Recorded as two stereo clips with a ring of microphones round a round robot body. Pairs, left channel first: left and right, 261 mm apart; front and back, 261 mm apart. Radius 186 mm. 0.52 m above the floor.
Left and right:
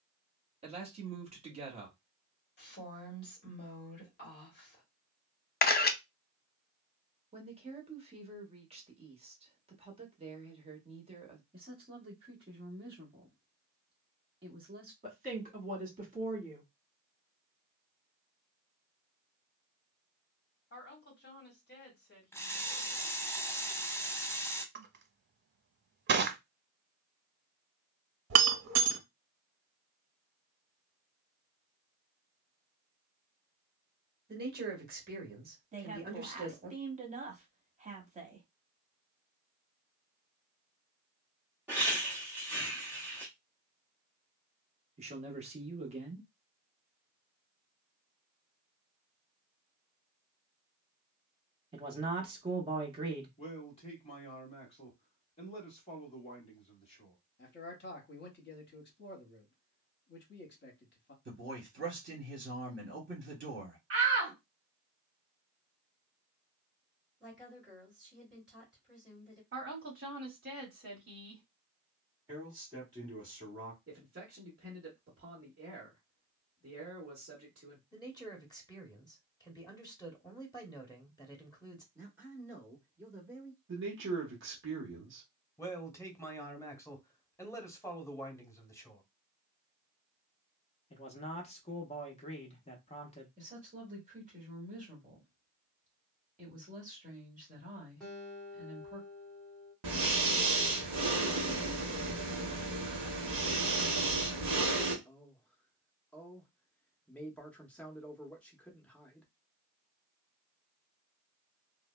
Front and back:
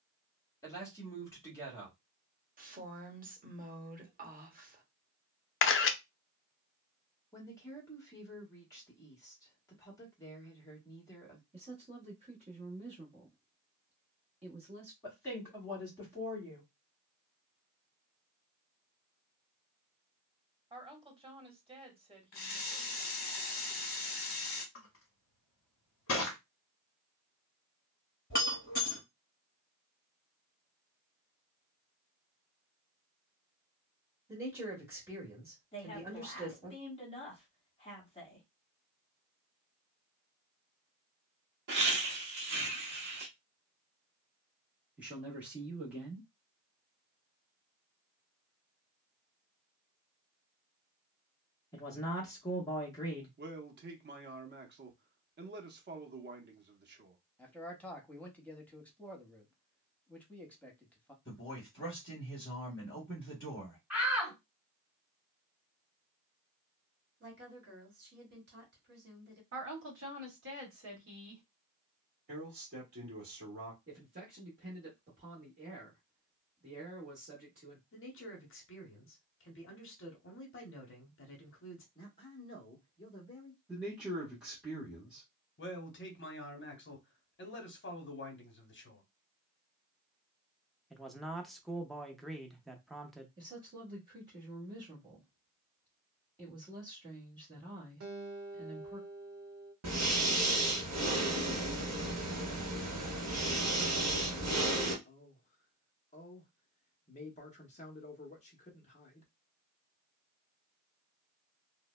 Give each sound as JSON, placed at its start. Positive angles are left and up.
{"t": 0.6, "sound": "a man speaking", "azimuth_deg": -65, "distance_m": 1.3}
{"t": 2.6, "sound": "a woman speaking", "azimuth_deg": 130, "distance_m": 1.1}
{"t": 5.6, "sound": "a camera shutter", "azimuth_deg": 35, "distance_m": 0.5}
{"t": 7.3, "sound": "a woman speaking", "azimuth_deg": -60, "distance_m": 0.9}
{"t": 11.5, "sound": "a woman speaking", "azimuth_deg": -140, "distance_m": 1.0}
{"t": 15.0, "sound": "a woman speaking", "azimuth_deg": -70, "distance_m": 1.4}
{"t": 20.7, "sound": "a woman speaking", "azimuth_deg": 120, "distance_m": 1.3}
{"t": 22.3, "sound": "a running tap", "azimuth_deg": 10, "distance_m": 1.0}
{"t": 24.8, "sound": "crushing", "azimuth_deg": -45, "distance_m": 0.6}
{"t": 28.3, "sound": "breaking glass", "azimuth_deg": -65, "distance_m": 0.7}
{"t": 34.3, "sound": "a man speaking", "azimuth_deg": -105, "distance_m": 1.3}
{"t": 35.7, "sound": "a woman speaking", "azimuth_deg": -50, "distance_m": 1.1}
{"t": 41.7, "sound": "laughter", "azimuth_deg": -170, "distance_m": 1.0}
{"t": 45.0, "sound": "a man speaking", "azimuth_deg": -100, "distance_m": 0.7}
{"t": 51.7, "sound": "a man speaking", "azimuth_deg": -50, "distance_m": 0.7}
{"t": 53.4, "sound": "a man speaking", "azimuth_deg": 150, "distance_m": 0.8}
{"t": 57.4, "sound": "a man speaking", "azimuth_deg": 80, "distance_m": 1.0}
{"t": 61.2, "sound": "a man speaking", "azimuth_deg": -80, "distance_m": 1.6}
{"t": 63.9, "sound": "a shout", "azimuth_deg": -95, "distance_m": 1.3}
{"t": 67.2, "sound": "a woman speaking", "azimuth_deg": -175, "distance_m": 1.6}
{"t": 69.5, "sound": "a woman speaking", "azimuth_deg": -145, "distance_m": 1.1}
{"t": 72.3, "sound": "a man speaking", "azimuth_deg": -160, "distance_m": 1.1}
{"t": 73.9, "sound": "a man speaking", "azimuth_deg": -135, "distance_m": 0.9}
{"t": 77.9, "sound": "a man speaking", "azimuth_deg": 20, "distance_m": 0.9}
{"t": 82.0, "sound": "a man speaking", "azimuth_deg": -25, "distance_m": 0.9}
{"t": 83.7, "sound": "a man speaking", "azimuth_deg": -95, "distance_m": 0.8}
{"t": 85.6, "sound": "a man speaking", "azimuth_deg": 15, "distance_m": 1.0}
{"t": 90.9, "sound": "a man speaking", "azimuth_deg": 90, "distance_m": 0.7}
{"t": 93.4, "sound": "a woman speaking", "azimuth_deg": -120, "distance_m": 1.4}
{"t": 98.0, "sound": "a guitar", "azimuth_deg": 175, "distance_m": 1.0}
{"t": 99.8, "sound": "breathing", "azimuth_deg": -130, "distance_m": 0.6}
{"t": 105.0, "sound": "a man speaking", "azimuth_deg": 10, "distance_m": 0.7}